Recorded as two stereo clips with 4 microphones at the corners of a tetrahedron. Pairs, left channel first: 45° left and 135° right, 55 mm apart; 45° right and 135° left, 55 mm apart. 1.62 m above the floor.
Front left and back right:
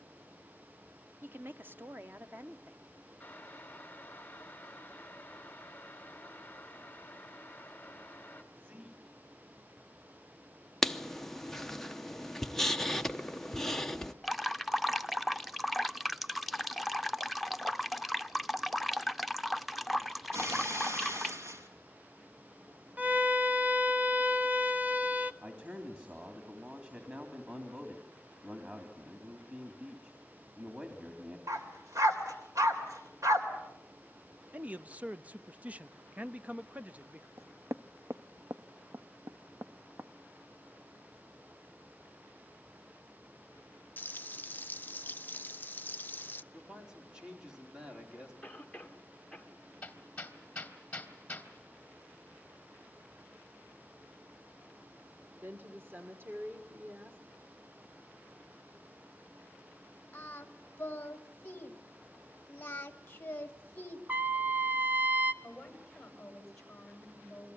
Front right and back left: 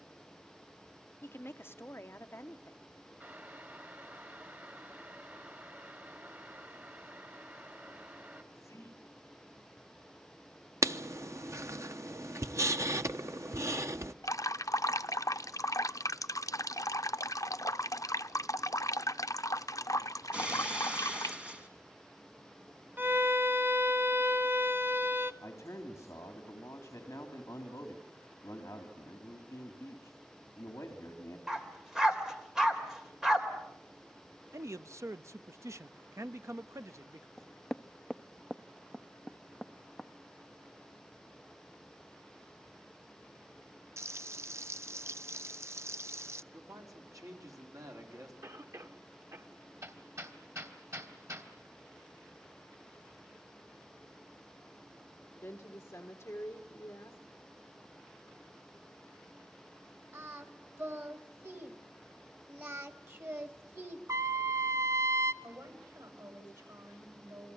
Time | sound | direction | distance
1.2 | a woman speaking | 85° right | 0.9 m
3.2 | boiling | 95° left | 1.7 m
8.5 | a man speaking | 85° right | 6 m
10.8 | writing | 125° left | 0.8 m
14.2 | dripping | 50° right | 0.5 m
20.3 | breaking glass | 155° right | 3 m
23.0 | a violin | 175° left | 1.0 m
25.4 | a man speaking | 75° right | 3 m
31.5 | a dog barking | 145° right | 3 m
34.5 | a man speaking | 160° left | 0.6 m
37.4 | knocking | 130° right | 0.6 m
44.0 | frying | 100° left | 0.6 m
46.5 | a man speaking | 150° left | 4.5 m
48.4 | a cough | 125° left | 2.5 m
49.8 | hammering | 110° left | 3 m
55.4 | a woman speaking | 85° right | 1.6 m
60.1 | singing | 100° left | 1.8 m
64.1 | a trumpet | 165° left | 0.8 m
65.4 | a woman speaking | 120° left | 8.5 m